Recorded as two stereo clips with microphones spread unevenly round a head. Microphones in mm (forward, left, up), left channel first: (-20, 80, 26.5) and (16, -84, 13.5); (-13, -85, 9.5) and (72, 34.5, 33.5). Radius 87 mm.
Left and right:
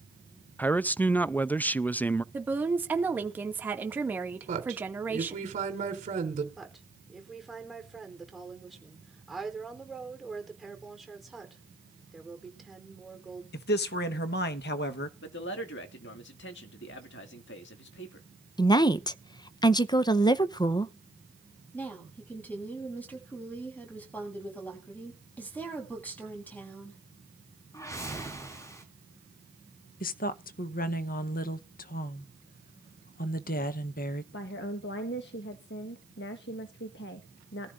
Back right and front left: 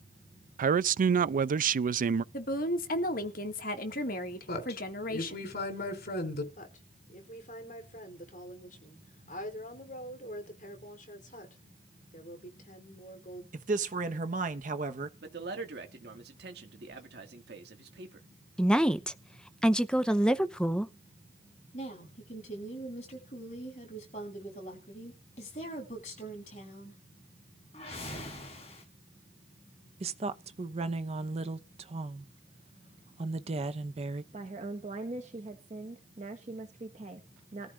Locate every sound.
0.6 s a man speaking: 20° left, 0.5 m
2.3 s a woman speaking: 155° right, 2 m
4.5 s a woman speaking: 125° right, 4 m
6.6 s a woman speaking: 165° right, 3.5 m
13.5 s a man speaking: 95° left, 1.2 m
15.2 s a man speaking: 85° left, 2 m
18.6 s a woman speaking: 165° left, 0.8 m
21.7 s a woman speaking: 175° right, 8.5 m
27.7 s a whoosh: 175° left, 4.5 m
30.0 s a woman speaking: 100° left, 0.9 m
34.3 s a woman speaking: 105° left, 1.4 m